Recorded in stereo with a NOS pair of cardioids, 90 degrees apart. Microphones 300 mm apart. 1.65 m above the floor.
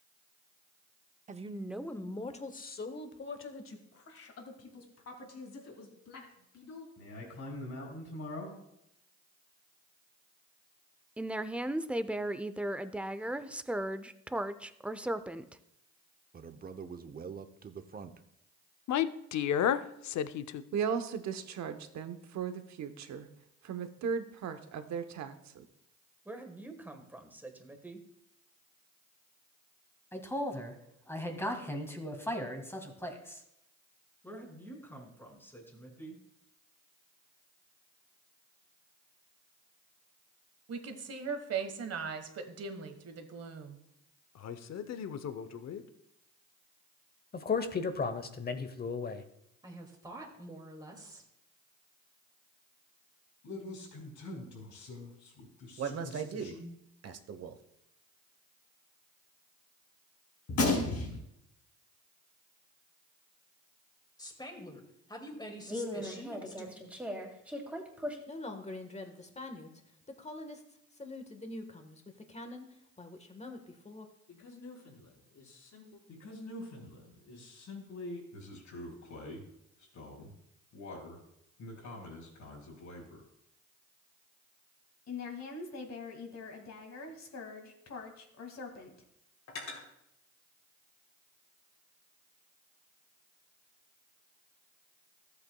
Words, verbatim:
Have you no immortal soul, Porter, that you crush other people's property as if it was Black Beetle? May I climb the mountain tomorrow? In their hands they bear either a dagger, scourge, torch, or serpent. But our brother was well up to the front. My dear, said he to... We also discharge them for the future from a third part of their taxes. Where have you come from, said Timothy? I told her I had got him to a fire in such a place. Where have you come from, said Timothy? We could see her face and eyes, but dimly through the gloom. I said that he was a welterweight. Of course Peter promised, and then he flew away. I have thought, more or less. Let us content ourselves with this. What must I do? Asked the wolf. Spangler, have you any suspicion? Leaning her head against her chair, she had quite pushed. No longer in dread of the Spaniards, the colonists saluted the newcomers with the cannon, by which a moment before... Because Newfoundland is simple... Because Newfoundland is simply... This is true of clay, stone, water, and the commonest kinds of labor. In their hands they bear either a dagger, scourge, torch, or serpent.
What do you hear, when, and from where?
1.3 s a woman speaking: 25° right, 0.7 m; by 6.9 s 60° left, 3.5 m
7.0 s a man speaking: 50° left, 3.5 m
11.2 s a woman speaking: 5° right, 0.5 m
16.3 s a man speaking: 30° right, 0.7 m
18.9 s a woman speaking: 65° left, 0.6 m
20.7 s a woman speaking: 65° right, 1.0 m
26.2 s a woman speaking: 5° right, 1.3 m
30.1 s a man speaking: 10° left, 1.8 m
34.2 s a woman speaking: 5° left, 3 m
40.7 s a woman speaking: 55° right, 1.4 m
44.4 s a man speaking: 60° left, 0.8 m
47.3 s a man speaking: 30° left, 0.9 m
49.6 s a woman speaking: 15° right, 2 m
53.4 s a man speaking: 70° left, 4.5 m
55.8 s a man speaking: 55° right, 1.1 m
60.5 s a gunshot: 60° left, 4 m
64.2 s a woman speaking: 15° left, 2 m
65.7 s a woman speaking: 5° right, 3 m
68.3 s a woman speaking: 20° left, 1.4 m
74.3 s a man speaking: 70° left, 4 m
76.1 s a man speaking: 65° left, 4.5 m
78.3 s a man speaking: 70° left, 4.5 m
85.1 s a woman speaking: 55° left, 2 m
89.5 s cutlery clinking: 65° left, 3 m